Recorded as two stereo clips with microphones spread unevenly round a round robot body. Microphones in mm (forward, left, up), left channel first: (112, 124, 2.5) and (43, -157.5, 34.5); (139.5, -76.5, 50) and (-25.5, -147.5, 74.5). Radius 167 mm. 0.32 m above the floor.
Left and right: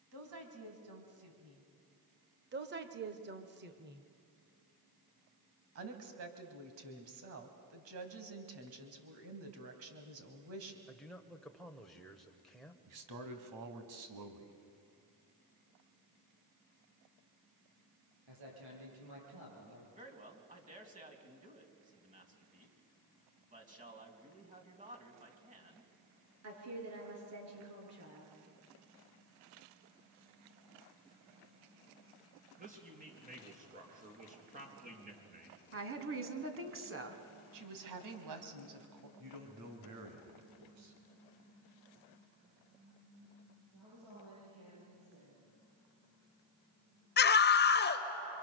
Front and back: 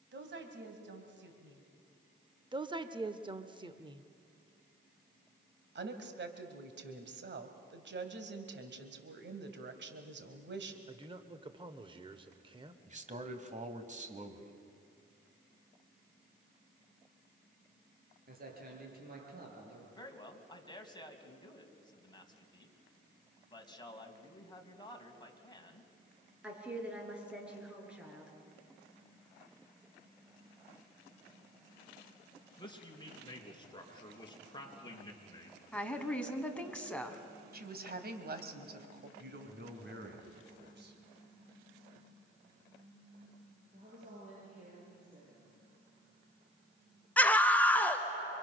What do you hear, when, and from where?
0.1 s a woman speaking: 150° right, 3 m
2.5 s a woman speaking: 105° right, 1.2 m
5.8 s a woman speaking: 150° right, 2.5 m
10.9 s a man speaking: 155° left, 1.2 m
12.9 s a man speaking: 105° right, 2.5 m
18.3 s a man speaking: 120° right, 7 m
19.9 s a man speaking: 40° right, 3.5 m
26.4 s a woman speaking: 70° right, 6.5 m
32.6 s a man speaking: 40° right, 4.5 m
35.7 s a woman speaking: 60° right, 2.5 m
37.5 s a woman speaking: 125° right, 2.5 m
39.2 s a man speaking: 135° right, 4 m
43.7 s a woman speaking: 110° right, 9.5 m
47.2 s a scream: 90° left, 1.1 m